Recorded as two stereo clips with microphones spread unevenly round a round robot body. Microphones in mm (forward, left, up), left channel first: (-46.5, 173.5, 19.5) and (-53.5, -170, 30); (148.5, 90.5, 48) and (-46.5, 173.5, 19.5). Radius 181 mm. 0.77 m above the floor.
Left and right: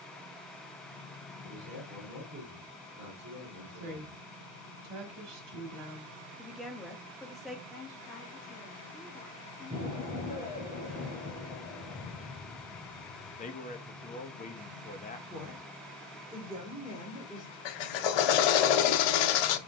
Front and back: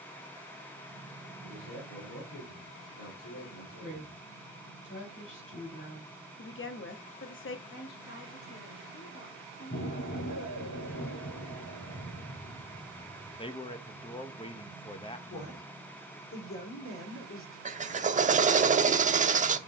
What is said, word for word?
Great. Turkish stew, to begin with, for the sake French fried potatoes in a box, and simple Brazilian salad. They were at the door waiting for that moment. What? The young man that was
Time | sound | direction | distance
1.4 | a man speaking | 25° right | 2.5 m
3.8 | a woman speaking | 75° right | 3 m
6.4 | a woman speaking | straight ahead | 1.0 m
7.7 | a woman speaking | 5° left | 1.7 m
9.7 | an explosion | 15° right | 1.4 m
13.4 | a man speaking | 40° left | 0.9 m
15.3 | a woman speaking | 15° right | 3 m
17.6 | a drill | 95° left | 0.7 m